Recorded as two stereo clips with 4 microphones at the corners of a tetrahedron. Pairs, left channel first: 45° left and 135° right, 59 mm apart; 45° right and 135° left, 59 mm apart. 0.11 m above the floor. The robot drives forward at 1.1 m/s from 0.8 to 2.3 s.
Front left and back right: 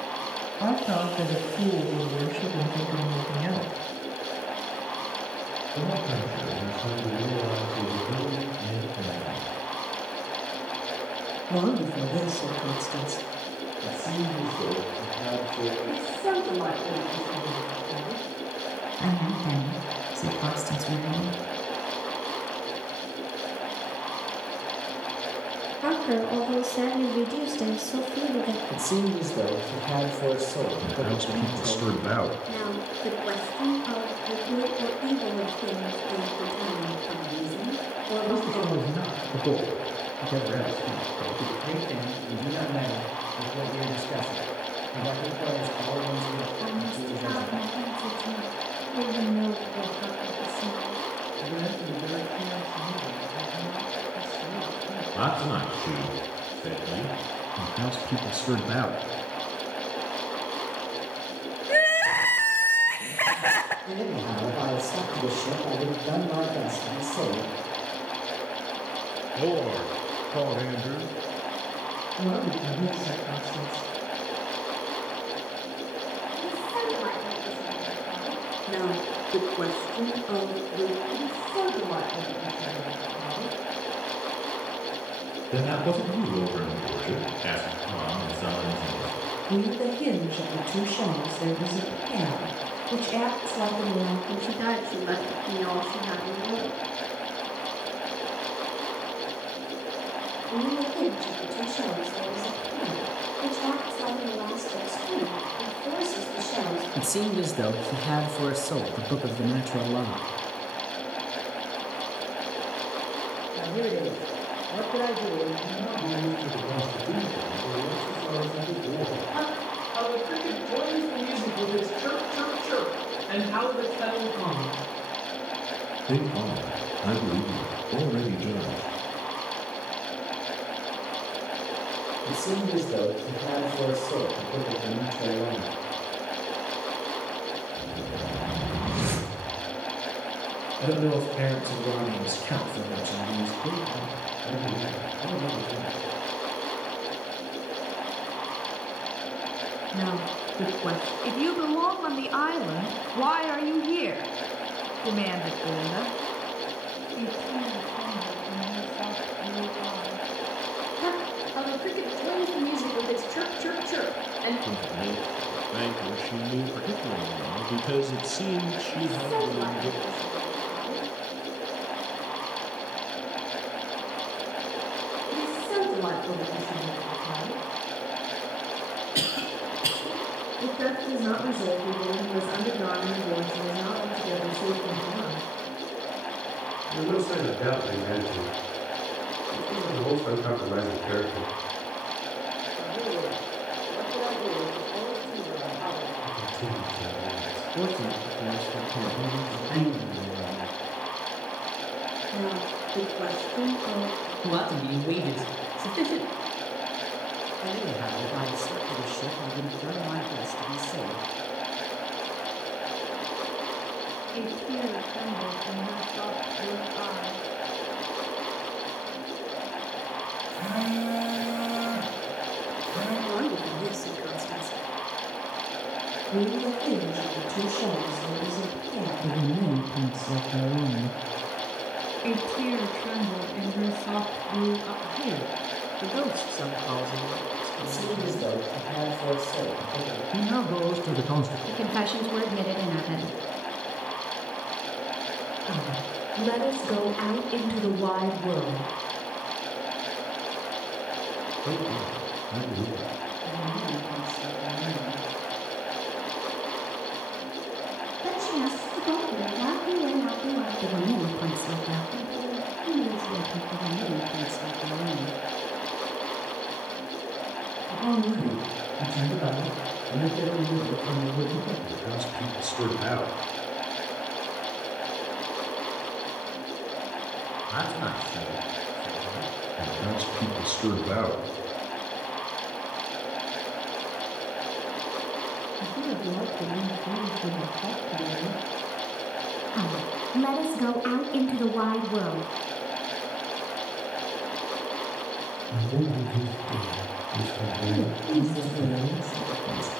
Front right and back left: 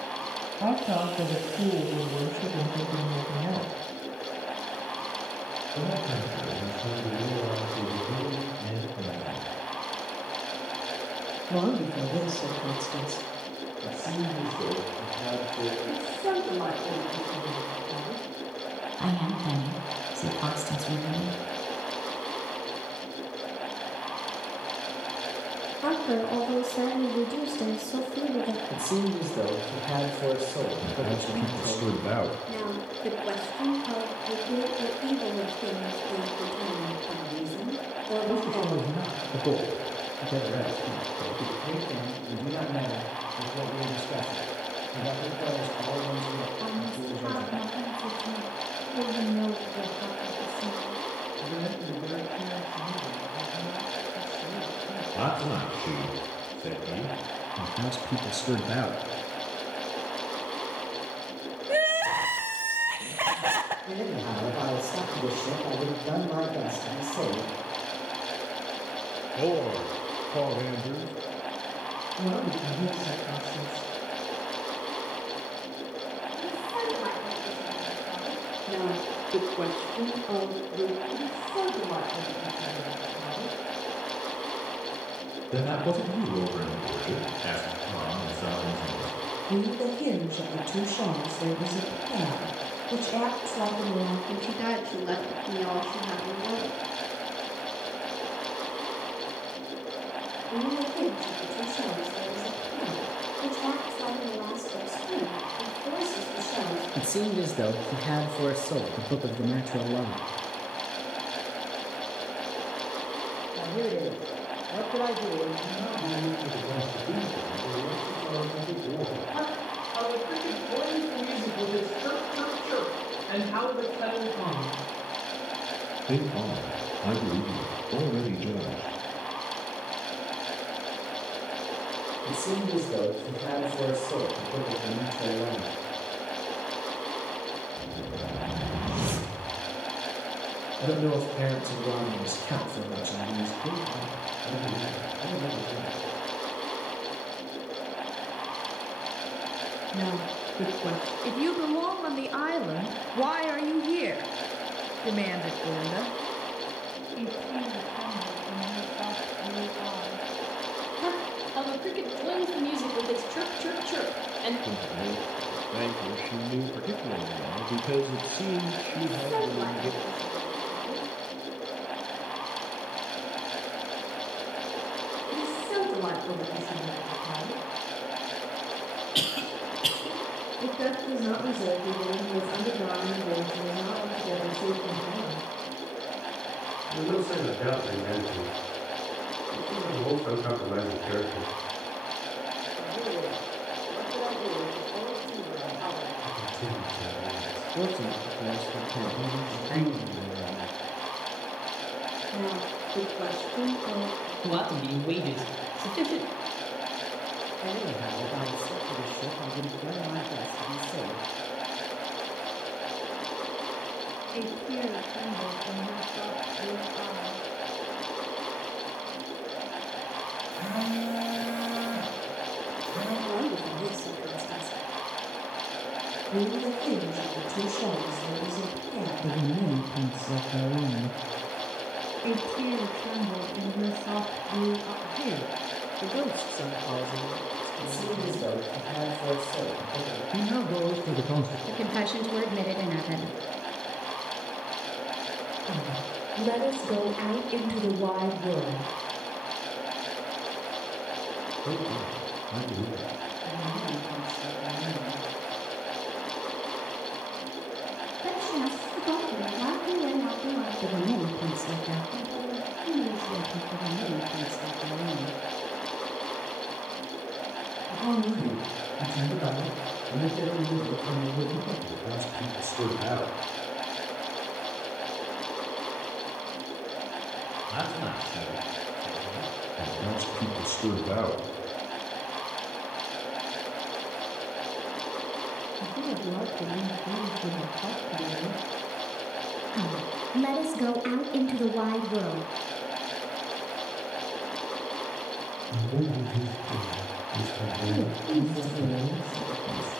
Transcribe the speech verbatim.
I felt that a fool would worship and think of anything else. Some countries have come to realize the ability and value. Long before this, said Constance. It seems as though you have to... It's so delightful to see you. I am, Penny, said Constance wearily. Harker, although sadly reduced and so feeble that... It seemed as though he had for a soul... Perhaps people stirred about. Now, the question of the good or evil of things is determined by reason, or was the goal is not the goal. Whichever else, the great thing we do not know is what we are discussing. And that requires all one's work to do judgment. Even know what happens to see. Not tonight, she said he. And house people stirred about. Anyhow, if I had stuck to the ship, I would have done my best to be safe. Lord, called Andrew. Well, we can meet, said Constance. Now, the question of the further life of the Then that wasn't you over in the orchard, asked Tom and Solomon. Near the hinge of the two shelves there was a pan, which acts like a lamp. When she died, she left me all she had in the world. Near the hinge of the two shelves there was a pan, which acts like an elastic string and forces the shelves. It seemed as though he had for a soul the book of the natural law. Now here it is. What could I do? I need to the Constitution or the exercise of the war. How the cricket plays the music with its chirp, chirp, chirp, and how the kettle comes. Think on. I believe you. Already judged. It seemed as though he had for a soul the book of the natural law. I don't know if parents and guardians count for much in these things. I don't know. I don't know. Now, good question. If you belong on the island, why are you here? Demanded Glinda. He teased humble in his soft blue eyes. How the cricket joins the music with its chirp, chirp, chirp, and... Thank her, she knew particularly well, because it seemed she had been given... If Dutch does not result, the woman was undergone in the voice and was not altogether safe from harm. There's no sign of doubt in Andrew. He's the most uncompromising character. Now, the question of... Who ought to be wages sufficient? Anyhow, if I had stuck to the ship, I would have done my best to be safe. A tear trembled in her soft blue eyes. Wonderful, yes, said Constance. Near the hinge of the two shelves there was a path with many points like her own. A tear trembled in her soft blue eyes. The ghost, some calls him. It seemed as though he had for a soul. He now goes to the Constitution. The confessions were admitted and nothing. Come, let us go out into the wide world. Oh, I believe it. Then she asked the governor why he went out the light. There were many points like that. Who knows what people have many points like their own? All right. I turned about and I did a little from the wooden head. The house people stirred about. That's not so. The house people stirred about. I would have loved to learn things when I talked to you. Come, let us go out into the wide world. I wonder if he's dead. He's from here. He's the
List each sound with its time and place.
0.6 s a woman speaking: 90° left, 1.8 m; by 3.7 s 145° left, 2.5 m
5.8 s a man speaking: 20° right, 4.5 m
11.5 s a woman speaking: 30° left, 2.0 m
13.8 s a man speaking: 5° right, 4 m
15.8 s a woman speaking: straight behind, 4 m
19.0 s a woman speaking: 50° left, 2.5 m
25.8 s a woman speaking: 55° right, 2.5 m
28.7 s a man speaking: 160° right, 3.5 m
30.8 s a man speaking: 20° right, 1.3 m
32.5 s a woman speaking: 40° left, 2 m
38.3 s a man speaking: 25° right, 2 m
41.6 s a man speaking: 100° right, 2.5 m
46.6 s a woman speaking: 170° right, 3 m
51.4 s a woman speaking: 165° right, 2.5 m
55.1 s a man speaking: 5° right, 1.9 m
57.6 s a man speaking: 130° right, 1.1 m
61.7 s crying: 90° left, 0.6 m
63.9 s a man speaking: 165° right, 4.5 m
69.4 s a man speaking: 70° right, 1.4 m
72.2 s a woman speaking: 20° right, 5.5 m
76.4 s a woman speaking: straight ahead, 7.5 m
78.7 s a woman speaking: 75° left, 1.6 m
81.1 s a woman speaking: 35° right, 3 m
85.5 s a man speaking: 5° right, 3 m
89.5 s a woman speaking: 10° right, 3 m
94.3 s a woman speaking: 110° right, 2.5 m
100.5 s a woman speaking: 35° right, 6 m
107.0 s a man speaking: 55° right, 1.1 m
113.6 s a man speaking: 20° left, 2 m
115.6 s a man speaking: 15° left, 3.5 m
119.3 s a woman speaking: 40° right, 6 m
126.1 s a man speaking: 10° left, 2.5 m
132.2 s a man speaking: 20° left, 4 m
137.8 s a whoosh: straight behind, 1.8 m
140.8 s a man speaking: 10° right, 2.5 m
143.6 s a man speaking: 25° right, 5.5 m
149.9 s a woman speaking: straight ahead, 1.3 m
151.2 s a woman speaking: 40° left, 1.1 m
157.2 s a woman speaking: 55° left, 2 m
161.0 s a woman speaking: 40° left, 2 m
164.7 s a man speaking: 130° left, 1.2 m
168.9 s a woman speaking: 170° right, 4.5 m
175.3 s a woman speaking: 15° right, 5 m
179.2 s a cough: 130° right, 3 m
180.6 s a woman speaking: 105° right, 1.9 m
186.9 s a man speaking: 5° left, 7 m
192.8 s a man speaking: 175° right, 5.5 m
196.2 s a man speaking: 15° left, 4 m
197.8 s a man speaking: straight behind, 1.6 m
199.1 s a man speaking: 170° right, 1.5 m
202.3 s a woman speaking: 120° right, 2.5 m
204.4 s a man speaking: 150° right, 2.5 m
207.6 s a man speaking: 30° right, 1.7 m
214.3 s a woman speaking: 5° right, 1.2 m
220.5 s a phone buzzing: straight behind, 4.5 m
223.3 s a woman speaking: 125° left, 1.7 m
226.3 s a woman speaking: 10° right, 5 m
229.2 s a woman speaking: 30° right, 1.8 m
232.2 s a woman speaking: 130° left, 2.5 m
235.0 s a woman speaking: 80° right, 1.3 m
237.8 s a man speaking: 15° left, 5 m
240.3 s a man speaking: 45° right, 1.1 m
241.7 s a woman speaking: 175° right, 1.3 m
245.7 s a woman speaking: 95° left, 2.0 m
251.7 s a man speaking: 85° right, 2 m
253.4 s a woman speaking: 30° right, 6 m
258.2 s a woman speaking: 165° right, 6 m
260.8 s a woman speaking: 110° right, 1.3 m
262.1 s a woman speaking: 150° right, 4 m
263.7 s a woman speaking: 155° right, 2.5 m
267.9 s a woman speaking: 95° right, 5.5 m
271.8 s a man speaking: 160° left, 2.5 m
277.7 s a man speaking: 70° left, 2 m
279.8 s a man speaking: 75° right, 2.0 m
285.8 s a woman speaking: 5° right, 2 m
289.7 s a woman speaking: 45° left, 1.6 m
295.7 s a man speaking: 170° left, 3.5 m
297.9 s a woman speaking: 20° left, 2 m